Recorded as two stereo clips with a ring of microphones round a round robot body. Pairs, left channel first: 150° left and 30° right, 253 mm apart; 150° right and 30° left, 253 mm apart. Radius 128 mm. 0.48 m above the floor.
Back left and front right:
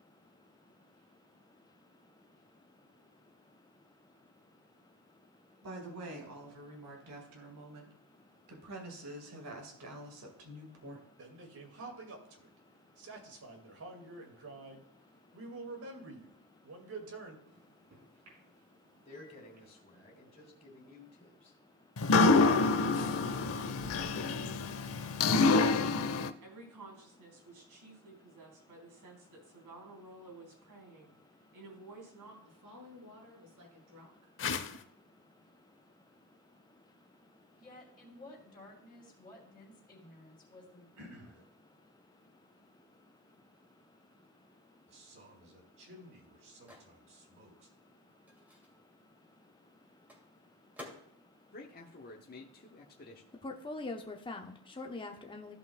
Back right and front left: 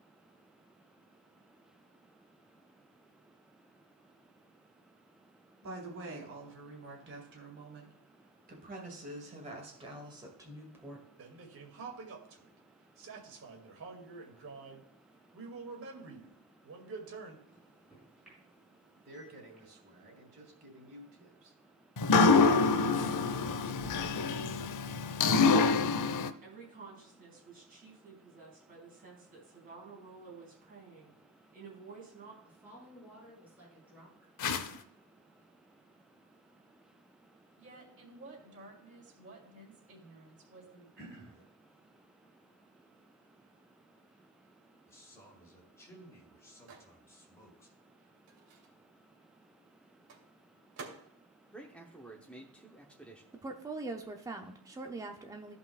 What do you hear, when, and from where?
5.6 s a woman speaking: 5° right, 4 m; by 11.1 s 55° right, 2 m
11.2 s a man speaking: straight ahead, 2.5 m
17.5 s a microwave: 60° right, 5.5 m
19.1 s a man speaking: 85° left, 3 m
22.0 s dripping: 170° right, 0.6 m
26.4 s a woman speaking: 30° right, 4 m
32.4 s a woman speaking: 55° right, 5 m
34.4 s a whoosh: 165° right, 0.8 m
37.6 s a woman speaking: 80° left, 3.5 m
41.0 s throat clearing: 20° right, 5 m
44.9 s a man speaking: 70° right, 4 m
46.7 s a microwave: 55° left, 2 m
51.5 s a man speaking: 125° left, 0.9 m
53.3 s a woman speaking: 95° left, 0.7 m